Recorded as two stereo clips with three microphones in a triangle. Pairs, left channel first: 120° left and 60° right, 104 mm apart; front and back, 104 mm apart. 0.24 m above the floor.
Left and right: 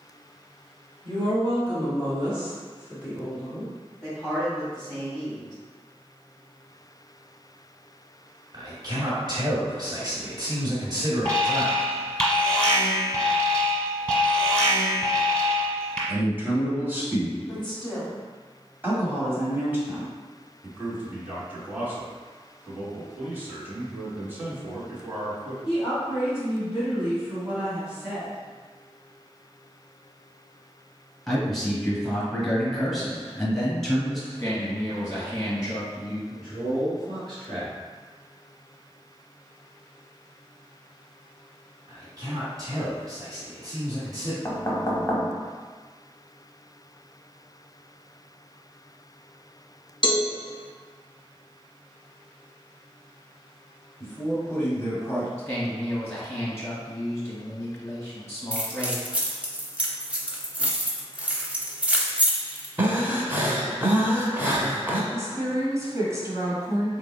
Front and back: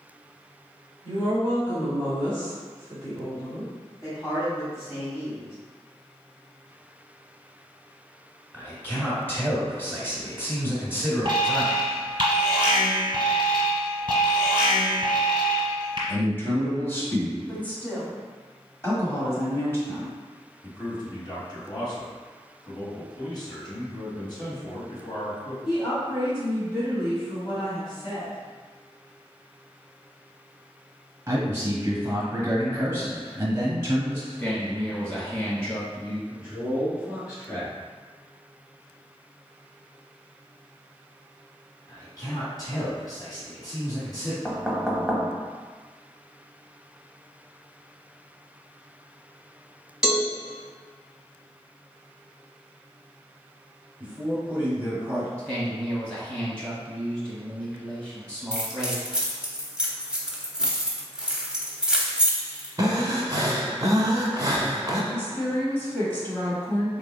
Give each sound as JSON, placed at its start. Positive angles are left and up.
{"t": 1.1, "sound": "a woman speaking", "azimuth_deg": -35, "distance_m": 1.6}
{"t": 4.0, "sound": "a man speaking", "azimuth_deg": 40, "distance_m": 1.9}
{"t": 8.5, "sound": "a man speaking", "azimuth_deg": -60, "distance_m": 1.5}
{"t": 11.2, "sound": "an alarm", "azimuth_deg": -165, "distance_m": 1.0}
{"t": 16.1, "sound": "a man speaking", "azimuth_deg": -30, "distance_m": 1.0}
{"t": 17.4, "sound": "a woman speaking", "azimuth_deg": 55, "distance_m": 1.4}
{"t": 18.8, "sound": "a woman speaking", "azimuth_deg": -25, "distance_m": 1.2}
{"t": 20.6, "sound": "a man speaking", "azimuth_deg": 5, "distance_m": 1.1}
{"t": 25.6, "sound": "a woman speaking", "azimuth_deg": 20, "distance_m": 1.8}
{"t": 31.3, "sound": "a man speaking", "azimuth_deg": -155, "distance_m": 1.4}
{"t": 34.3, "sound": "a man speaking", "azimuth_deg": 60, "distance_m": 1.9}
{"t": 36.3, "sound": "a man speaking", "azimuth_deg": 35, "distance_m": 1.7}
{"t": 41.9, "sound": "a man speaking", "azimuth_deg": -30, "distance_m": 1.8}
{"t": 44.5, "sound": "knocking", "azimuth_deg": 80, "distance_m": 0.8}
{"t": 50.0, "sound": "a cowbell", "azimuth_deg": 95, "distance_m": 0.7}
{"t": 54.0, "sound": "a man speaking", "azimuth_deg": 125, "distance_m": 1.2}
{"t": 55.4, "sound": "a man speaking", "azimuth_deg": 70, "distance_m": 1.1}
{"t": 58.5, "sound": "keys jangling", "azimuth_deg": -115, "distance_m": 0.6}
{"t": 62.8, "sound": "breathing", "azimuth_deg": -130, "distance_m": 0.7}
{"t": 65.1, "sound": "a woman speaking", "azimuth_deg": -55, "distance_m": 1.1}